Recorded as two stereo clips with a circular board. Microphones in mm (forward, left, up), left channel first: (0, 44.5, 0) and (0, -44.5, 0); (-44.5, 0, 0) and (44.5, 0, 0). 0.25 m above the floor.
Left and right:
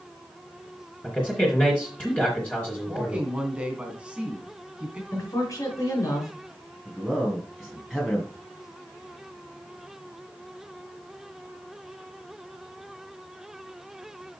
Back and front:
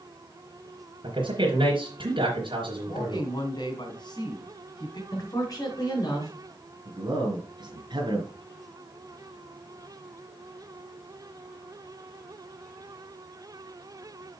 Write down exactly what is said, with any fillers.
Kentucky tonight's two Dawkins houses in Walking one day by the sea, he picked... Unfortunately enough, the blow is inevitable.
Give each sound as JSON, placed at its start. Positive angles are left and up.
{"t": 1.0, "sound": "a man speaking", "azimuth_deg": 15, "distance_m": 3.0}
{"t": 2.9, "sound": "a man speaking", "azimuth_deg": -165, "distance_m": 2.5}
{"t": 5.1, "sound": "a woman speaking", "azimuth_deg": 140, "distance_m": 4.0}
{"t": 6.8, "sound": "a man speaking", "azimuth_deg": -5, "distance_m": 2.5}